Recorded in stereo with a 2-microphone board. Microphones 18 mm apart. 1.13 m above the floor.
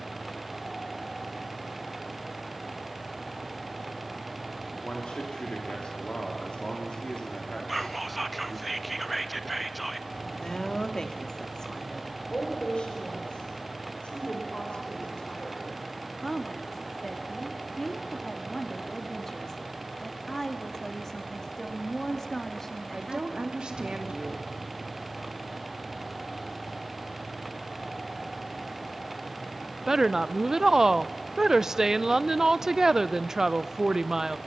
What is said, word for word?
One should treat a guest well, as long as he is in the house. I was not thinking of making paytime. No, thank you, said All the patients want two positive entirely. Mama, said he, you have had wonderful adventures. And I will tell you something still more astonishing. I don't understand you. Better not move at all. Better stay in London altogether than travel forty miles.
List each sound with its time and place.
4.8 s a man speaking: 75° left (ahead or behind), 3 m
7.7 s whispering: 5° left (ahead or behind), 1.0 m
10.3 s a woman speaking: 45° left (ahead or behind), 2 m
12.3 s a woman speaking: 75° left (ahead or behind), 4.5 m
16.2 s a woman speaking: 15° left (ahead or behind), 2.5 m
22.9 s a woman speaking: 55° right (ahead or behind), 2.5 m
29.9 s a woman speaking: 25° right (ahead or behind), 0.5 m